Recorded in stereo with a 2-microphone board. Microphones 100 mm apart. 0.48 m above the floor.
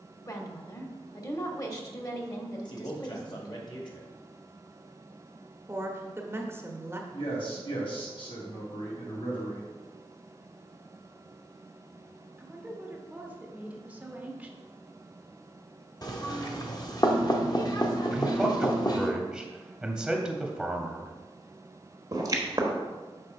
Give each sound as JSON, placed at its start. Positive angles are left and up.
{"t": 0.3, "sound": "a woman speaking", "side_deg": 35, "distance_m": 1.2}
{"t": 2.6, "sound": "a man speaking", "side_deg": 45, "distance_m": 1.8}
{"t": 5.7, "sound": "a woman speaking", "side_deg": -25, "distance_m": 1.0}
{"t": 7.1, "sound": "a man speaking", "side_deg": 55, "distance_m": 3.5}
{"t": 12.4, "sound": "a woman speaking", "side_deg": -15, "distance_m": 1.2}
{"t": 16.0, "sound": "knocking", "side_deg": 35, "distance_m": 1.0}
{"t": 18.1, "sound": "a man speaking", "side_deg": -5, "distance_m": 0.8}
{"t": 22.1, "sound": "a pop", "side_deg": -35, "distance_m": 1.3}